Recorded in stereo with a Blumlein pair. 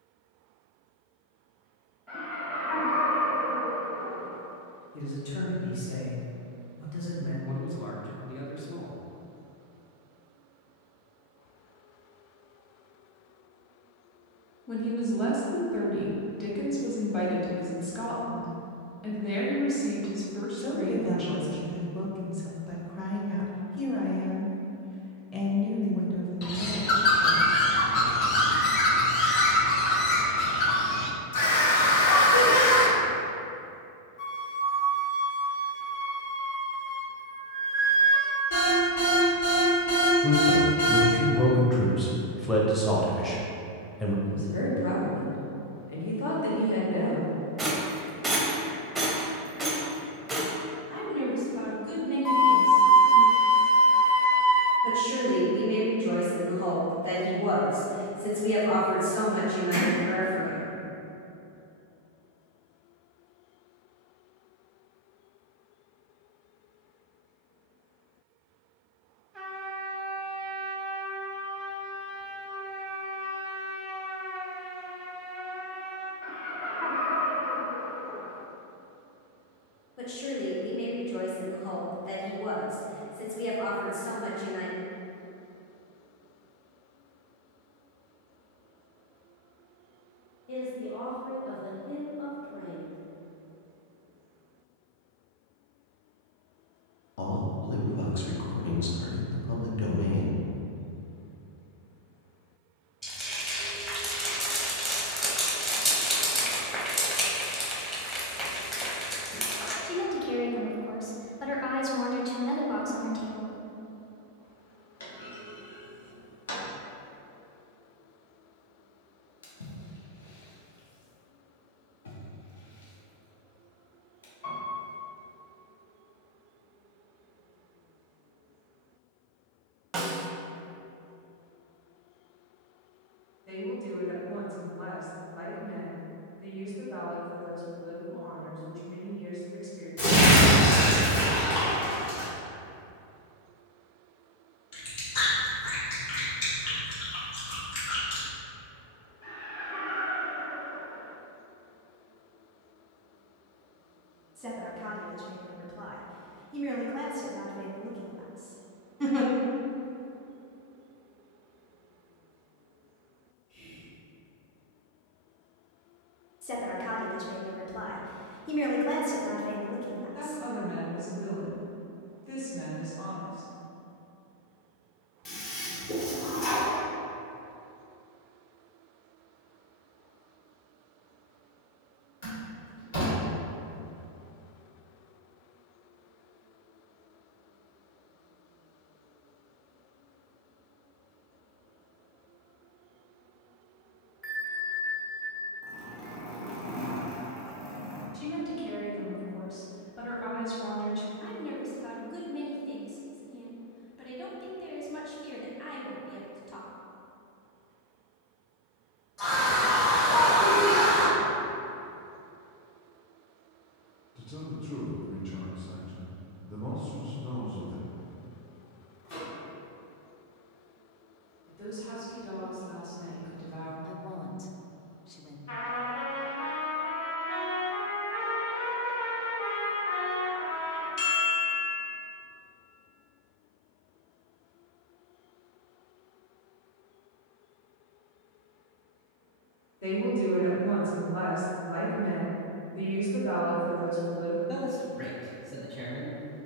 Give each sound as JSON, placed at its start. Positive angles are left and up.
{"t": 2.1, "sound": "laughter", "azimuth_deg": 15, "distance_m": 1.2}
{"t": 4.9, "sound": "a man speaking", "azimuth_deg": 50, "distance_m": 1.1}
{"t": 7.5, "sound": "a man speaking", "azimuth_deg": 40, "distance_m": 0.6}
{"t": 14.7, "sound": "a woman speaking", "azimuth_deg": 20, "distance_m": 1.3}
{"t": 20.6, "sound": "a woman speaking", "azimuth_deg": 20, "distance_m": 1.0}
{"t": 26.4, "sound": "a bird", "azimuth_deg": 35, "distance_m": 0.5}
{"t": 31.3, "sound": "a scream", "azimuth_deg": 60, "distance_m": 0.7}
{"t": 34.2, "sound": "a flute", "azimuth_deg": 45, "distance_m": 1.5}
{"t": 38.5, "sound": "an alarm", "azimuth_deg": 70, "distance_m": 1.8}
{"t": 40.2, "sound": "a man speaking", "azimuth_deg": 5, "distance_m": 0.8}
{"t": 44.2, "sound": "a woman speaking", "azimuth_deg": 65, "distance_m": 0.9}
{"t": 47.6, "sound": "a rattle", "azimuth_deg": -10, "distance_m": 0.6}
{"t": 50.9, "sound": "a woman speaking", "azimuth_deg": 65, "distance_m": 2.0}
{"t": 52.2, "sound": "a flute", "azimuth_deg": 15, "distance_m": 0.9}
{"t": 54.8, "sound": "a woman speaking", "azimuth_deg": 65, "distance_m": 1.8}
{"t": 59.7, "sound": "hammering", "azimuth_deg": 55, "distance_m": 1.7}
{"t": 69.3, "sound": "a trumpet", "azimuth_deg": -10, "distance_m": 0.7}
{"t": 76.2, "sound": "laughter", "azimuth_deg": 45, "distance_m": 0.8}
{"t": 80.0, "sound": "a woman speaking", "azimuth_deg": 35, "distance_m": 1.0}
{"t": 90.5, "sound": "a woman speaking", "azimuth_deg": 50, "distance_m": 0.7}
{"t": 97.2, "sound": "a man speaking", "azimuth_deg": 60, "distance_m": 0.7}
{"t": 103.0, "sound": "frying", "azimuth_deg": 5, "distance_m": 0.9}
{"t": 109.8, "sound": "a woman speaking", "azimuth_deg": 30, "distance_m": 0.9}
{"t": 115.0, "sound": "a clunk", "azimuth_deg": 65, "distance_m": 0.8}
{"t": 119.4, "sound": "a splash", "azimuth_deg": 65, "distance_m": 0.7}
{"t": 124.4, "sound": "a piano", "azimuth_deg": 60, "distance_m": 1.7}
{"t": 129.9, "sound": "a snare drum", "azimuth_deg": -25, "distance_m": 0.6}
{"t": 133.5, "sound": "a woman speaking", "azimuth_deg": 25, "distance_m": 1.6}
{"t": 140.0, "sound": "crumpling", "azimuth_deg": 50, "distance_m": 1.6}
{"t": 144.7, "sound": "chewing", "azimuth_deg": 50, "distance_m": 1.1}
{"t": 149.2, "sound": "laughter", "azimuth_deg": 60, "distance_m": 1.7}
{"t": 154.3, "sound": "a woman speaking", "azimuth_deg": -10, "distance_m": 0.7}
{"t": 159.0, "sound": "a giggle", "azimuth_deg": -5, "distance_m": 0.9}
{"t": 163.5, "sound": "whispering", "azimuth_deg": 35, "distance_m": 1.6}
{"t": 166.4, "sound": "a woman speaking", "azimuth_deg": 40, "distance_m": 0.9}
{"t": 170.1, "sound": "a woman speaking", "azimuth_deg": 45, "distance_m": 1.6}
{"t": 175.2, "sound": "a toilet flushing", "azimuth_deg": 25, "distance_m": 0.8}
{"t": 182.2, "sound": "a door slam", "azimuth_deg": 60, "distance_m": 1.9}
{"t": 194.2, "sound": "a bell", "azimuth_deg": 5, "distance_m": 0.6}
{"t": 195.6, "sound": "a zipper", "azimuth_deg": 20, "distance_m": 1.4}
{"t": 198.1, "sound": "a woman speaking", "azimuth_deg": 25, "distance_m": 1.5}
{"t": 201.2, "sound": "a woman speaking", "azimuth_deg": 15, "distance_m": 1.4}
{"t": 209.2, "sound": "a scream", "azimuth_deg": 30, "distance_m": 1.7}
{"t": 214.2, "sound": "a man speaking", "azimuth_deg": 25, "distance_m": 0.9}
{"t": 219.1, "sound": "a microwave", "azimuth_deg": 45, "distance_m": 1.3}
{"t": 221.5, "sound": "a woman speaking", "azimuth_deg": 35, "distance_m": 1.5}
{"t": 223.8, "sound": "a woman speaking", "azimuth_deg": 30, "distance_m": 0.5}
{"t": 225.5, "sound": "a trumpet", "azimuth_deg": 60, "distance_m": 0.8}
{"t": 231.0, "sound": "a chime", "azimuth_deg": 40, "distance_m": 0.8}
{"t": 239.8, "sound": "a woman speaking", "azimuth_deg": 65, "distance_m": 1.7}
{"t": 244.5, "sound": "a man speaking", "azimuth_deg": 10, "distance_m": 1.2}